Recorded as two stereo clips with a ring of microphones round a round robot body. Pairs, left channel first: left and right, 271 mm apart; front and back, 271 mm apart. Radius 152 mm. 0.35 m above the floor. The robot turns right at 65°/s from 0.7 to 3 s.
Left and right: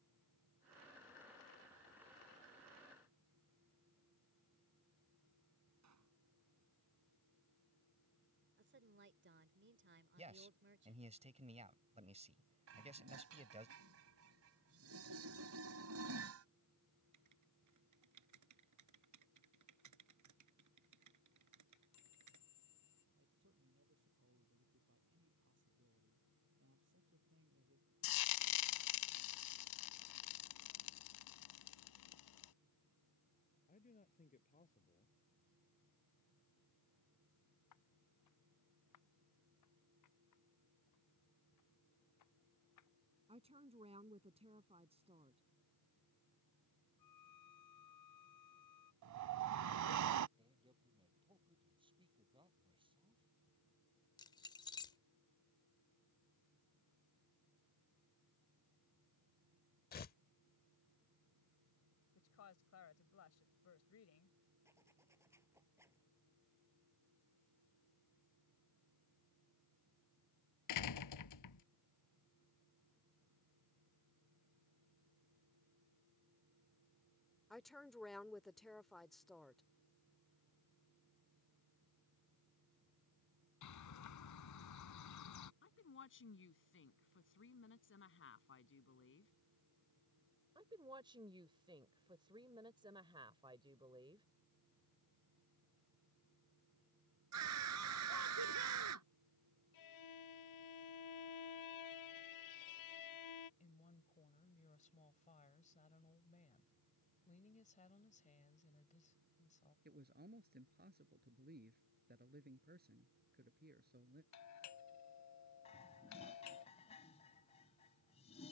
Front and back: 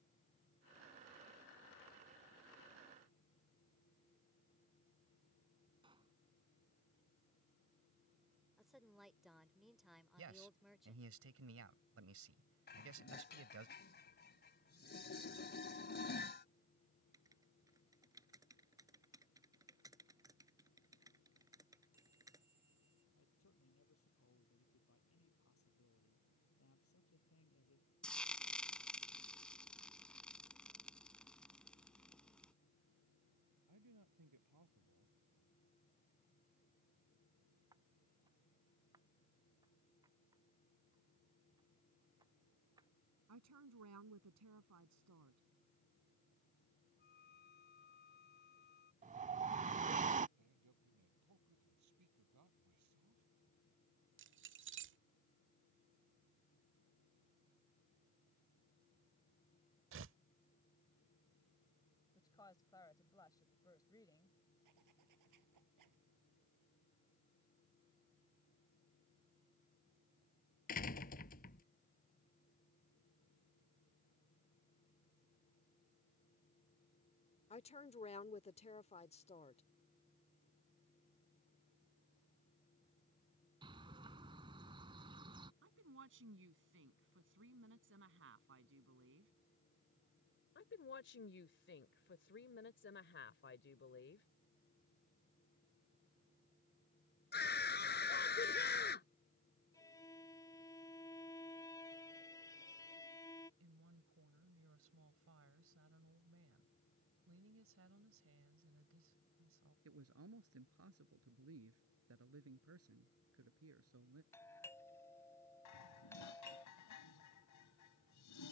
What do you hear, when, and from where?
5.8 s a pop: 110° right
8.6 s a woman speaking: 90° right
10.2 s a man speaking: 155° right
12.7 s dishes clattering: 50° right
17.1 s writing: 100° right
21.7 s a chime: 95° left
23.1 s a man speaking: 35° right
28.0 s frying: 85° left
33.7 s a man speaking: 150° left
37.7 s footsteps: 100° left
43.3 s a woman speaking: 160° right
47.0 s a violin: 60° left
49.0 s a whoosh: 115° right
50.4 s a man speaking: 160° right
54.2 s keys jangling: 160° left
59.9 s tearing paper: 145° left
62.1 s a woman speaking: 75° left
64.7 s a zipper: 170° right
70.7 s a door slam: 65° left
77.5 s a woman speaking: straight ahead
83.6 s a bird: 105° left
85.6 s a woman speaking: 130° left
90.5 s a woman speaking: 25° right
97.3 s a scream: 55° right
99.7 s a violin: 80° left
103.6 s a woman speaking: 150° left
109.8 s a man speaking: 145° right
114.3 s a doorbell: 80° left
115.7 s dishes clattering: 20° left